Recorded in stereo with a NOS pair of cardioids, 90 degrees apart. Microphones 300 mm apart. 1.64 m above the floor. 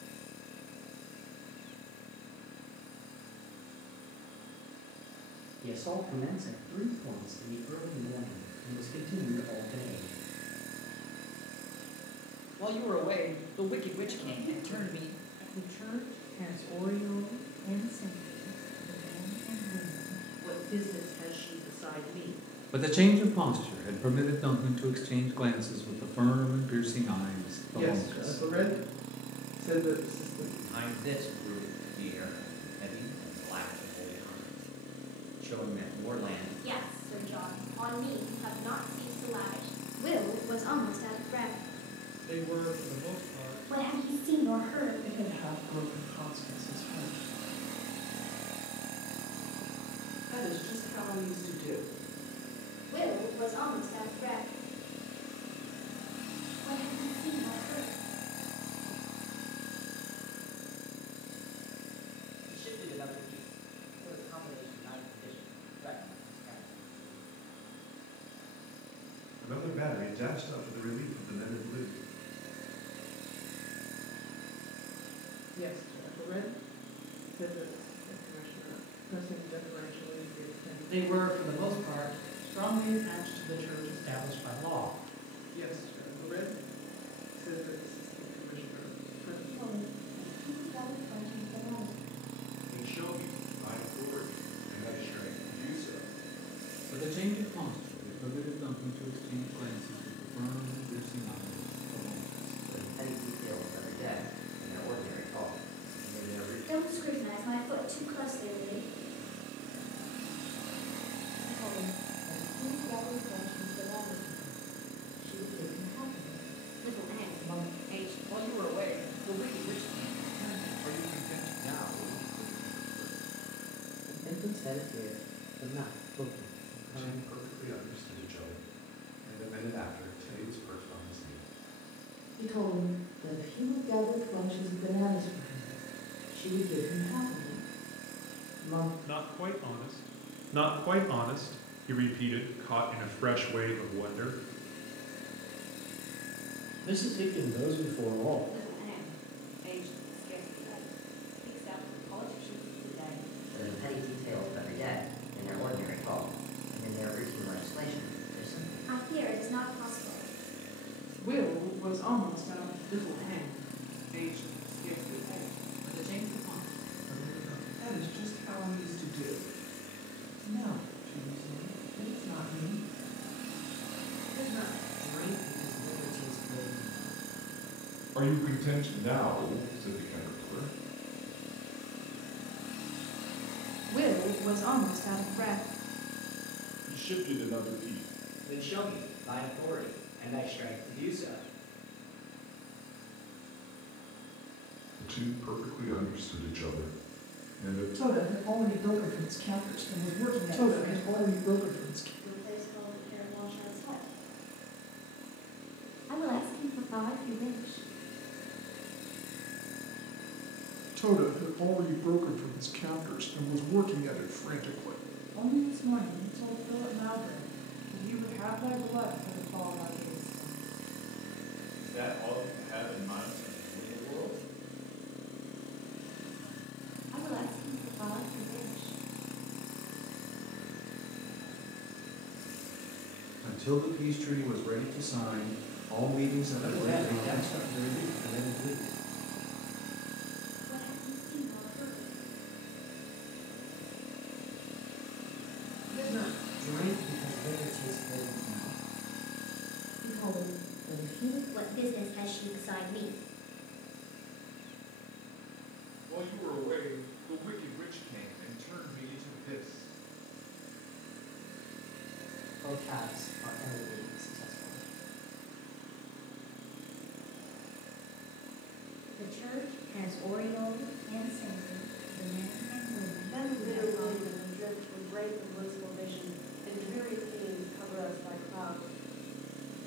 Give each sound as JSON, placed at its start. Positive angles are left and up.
{"t": 5.6, "sound": "a man speaking", "azimuth_deg": -25, "distance_m": 1.0}
{"t": 12.6, "sound": "a man speaking", "azimuth_deg": 20, "distance_m": 0.6}
{"t": 14.1, "sound": "a woman speaking", "azimuth_deg": 0, "distance_m": 1.7}
{"t": 15.5, "sound": "a woman speaking", "azimuth_deg": 10, "distance_m": 0.7}
{"t": 20.4, "sound": "a woman speaking", "azimuth_deg": -5, "distance_m": 1.0}
{"t": 22.7, "sound": "a man speaking", "azimuth_deg": -5, "distance_m": 0.6}
{"t": 27.8, "sound": "a woman speaking", "azimuth_deg": -35, "distance_m": 0.6}
{"t": 30.6, "sound": "a man speaking", "azimuth_deg": -35, "distance_m": 0.8}
{"t": 36.6, "sound": "a woman speaking", "azimuth_deg": -55, "distance_m": 1.0}
{"t": 40.0, "sound": "a woman speaking", "azimuth_deg": 40, "distance_m": 0.6}
{"t": 42.3, "sound": "a man speaking", "azimuth_deg": -25, "distance_m": 0.8}
{"t": 43.7, "sound": "a woman speaking", "azimuth_deg": -65, "distance_m": 1.0}
{"t": 45.0, "sound": "a woman speaking", "azimuth_deg": -25, "distance_m": 1.1}
{"t": 50.3, "sound": "a woman speaking", "azimuth_deg": 60, "distance_m": 1.4}
{"t": 52.9, "sound": "a woman speaking", "azimuth_deg": 55, "distance_m": 1.3}
{"t": 56.6, "sound": "a woman speaking", "azimuth_deg": 60, "distance_m": 1.2}
{"t": 62.5, "sound": "a man speaking", "azimuth_deg": -5, "distance_m": 1.7}
{"t": 69.4, "sound": "a man speaking", "azimuth_deg": -40, "distance_m": 1.2}
{"t": 75.6, "sound": "a woman speaking", "azimuth_deg": 15, "distance_m": 0.6}
{"t": 80.9, "sound": "a man speaking", "azimuth_deg": -50, "distance_m": 1.0}
{"t": 85.5, "sound": "a woman speaking", "azimuth_deg": 45, "distance_m": 1.1}
{"t": 89.4, "sound": "a woman speaking", "azimuth_deg": -15, "distance_m": 1.1}
{"t": 92.7, "sound": "a man speaking", "azimuth_deg": 45, "distance_m": 1.2}
{"t": 96.9, "sound": "a man speaking", "azimuth_deg": -5, "distance_m": 1.1}
{"t": 102.7, "sound": "a man speaking", "azimuth_deg": -65, "distance_m": 1.1}
{"t": 106.7, "sound": "a woman speaking", "azimuth_deg": -10, "distance_m": 1.5}
{"t": 111.5, "sound": "a woman speaking", "azimuth_deg": -5, "distance_m": 1.6}
{"t": 116.8, "sound": "a woman speaking", "azimuth_deg": -65, "distance_m": 0.7}
{"t": 118.3, "sound": "a man speaking", "azimuth_deg": -25, "distance_m": 0.7}
{"t": 120.8, "sound": "a man speaking", "azimuth_deg": 40, "distance_m": 0.5}
{"t": 124.1, "sound": "a man speaking", "azimuth_deg": 0, "distance_m": 0.8}
{"t": 126.9, "sound": "a man speaking", "azimuth_deg": -5, "distance_m": 1.7}
{"t": 132.4, "sound": "a woman speaking", "azimuth_deg": 50, "distance_m": 1.2}
{"t": 139.1, "sound": "a man speaking", "azimuth_deg": 30, "distance_m": 0.5}
{"t": 140.5, "sound": "a man speaking", "azimuth_deg": -45, "distance_m": 0.6}
{"t": 146.8, "sound": "a man speaking", "azimuth_deg": -20, "distance_m": 1.4}
{"t": 148.5, "sound": "a woman speaking", "azimuth_deg": 20, "distance_m": 1.4}
{"t": 153.5, "sound": "a man speaking", "azimuth_deg": 55, "distance_m": 1.3}
{"t": 158.9, "sound": "a woman speaking", "azimuth_deg": -40, "distance_m": 0.9}
{"t": 161.2, "sound": "a woman speaking", "azimuth_deg": 5, "distance_m": 1.1}
{"t": 162.9, "sound": "a woman speaking", "azimuth_deg": -30, "distance_m": 1.4}
{"t": 165.8, "sound": "a man speaking", "azimuth_deg": 0, "distance_m": 1.6}
{"t": 167.8, "sound": "a woman speaking", "azimuth_deg": -20, "distance_m": 1.6}
{"t": 174.3, "sound": "a man speaking", "azimuth_deg": -55, "distance_m": 1.1}
{"t": 178.2, "sound": "a man speaking", "azimuth_deg": -40, "distance_m": 1.2}
{"t": 183.9, "sound": "a woman speaking", "azimuth_deg": -60, "distance_m": 0.5}
{"t": 186.9, "sound": "a man speaking", "azimuth_deg": -25, "distance_m": 0.7}
{"t": 188.5, "sound": "a man speaking", "azimuth_deg": 65, "distance_m": 0.9}
{"t": 195.0, "sound": "a man speaking", "azimuth_deg": -5, "distance_m": 1.7}
{"t": 197.9, "sound": "a woman speaking", "azimuth_deg": -10, "distance_m": 1.8}
{"t": 200.5, "sound": "a woman speaking", "azimuth_deg": 20, "distance_m": 0.7}
{"t": 202.2, "sound": "a woman speaking", "azimuth_deg": 60, "distance_m": 1.4}
{"t": 206.1, "sound": "a woman speaking", "azimuth_deg": 5, "distance_m": 0.8}
{"t": 211.0, "sound": "a woman speaking", "azimuth_deg": -60, "distance_m": 0.5}
{"t": 215.3, "sound": "a woman speaking", "azimuth_deg": -55, "distance_m": 0.7}
{"t": 221.8, "sound": "a man speaking", "azimuth_deg": 0, "distance_m": 1.5}
{"t": 227.1, "sound": "a woman speaking", "azimuth_deg": -5, "distance_m": 1.3}
{"t": 233.4, "sound": "a man speaking", "azimuth_deg": -15, "distance_m": 0.9}
{"t": 236.6, "sound": "a man speaking", "azimuth_deg": -15, "distance_m": 1.6}
{"t": 240.7, "sound": "a woman speaking", "azimuth_deg": 25, "distance_m": 1.3}
{"t": 245.9, "sound": "a man speaking", "azimuth_deg": -10, "distance_m": 1.7}
{"t": 250.0, "sound": "a woman speaking", "azimuth_deg": 25, "distance_m": 0.9}
{"t": 251.5, "sound": "a woman speaking", "azimuth_deg": 55, "distance_m": 0.8}
{"t": 256.1, "sound": "a man speaking", "azimuth_deg": -50, "distance_m": 0.8}
{"t": 262.6, "sound": "a man speaking", "azimuth_deg": 0, "distance_m": 1.3}
{"t": 269.2, "sound": "a woman speaking", "azimuth_deg": -10, "distance_m": 1.7}
{"t": 273.3, "sound": "a woman speaking", "azimuth_deg": -5, "distance_m": 1.6}